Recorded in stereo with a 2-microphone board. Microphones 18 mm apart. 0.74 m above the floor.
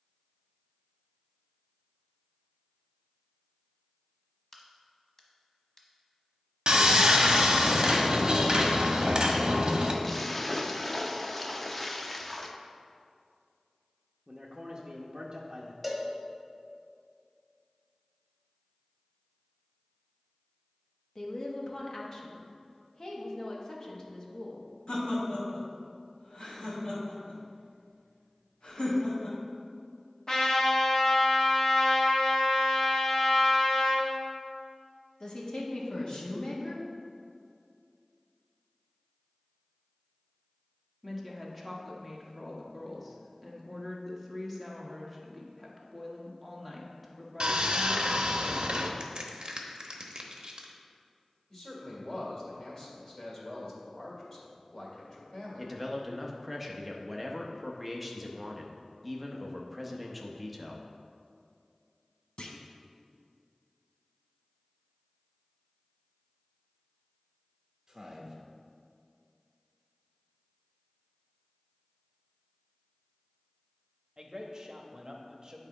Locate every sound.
4.5 s a crack: 20° left (ahead or behind), 1.0 m
6.7 s sawing: 50° right (ahead or behind), 0.9 m
10.0 s a splash: 10° left (ahead or behind), 0.5 m
14.3 s a man speaking: 40° right (ahead or behind), 0.7 m
15.8 s a cowbell: 5° right (ahead or behind), 1.1 m
21.1 s a woman speaking: 35° left (ahead or behind), 1.0 m
24.9 s laughter: 65° left (ahead or behind), 2.5 m
30.3 s a trumpet: 35° left (ahead or behind), 1.1 m
35.2 s a woman speaking: 45° left (ahead or behind), 1.3 m
41.0 s a woman speaking: 5° left (ahead or behind), 1.2 m
47.4 s sawing: 65° right (ahead or behind), 0.7 m
49.0 s a crack: 45° right (ahead or behind), 0.8 m
51.5 s a man speaking: 35° left (ahead or behind), 2.0 m
55.6 s a man speaking: centre (ahead or behind), 0.7 m
62.4 s a clunk: 55° left (ahead or behind), 0.9 m
67.9 s a man speaking: 20° right (ahead or behind), 0.9 m
74.2 s a man speaking: 40° right (ahead or behind), 0.9 m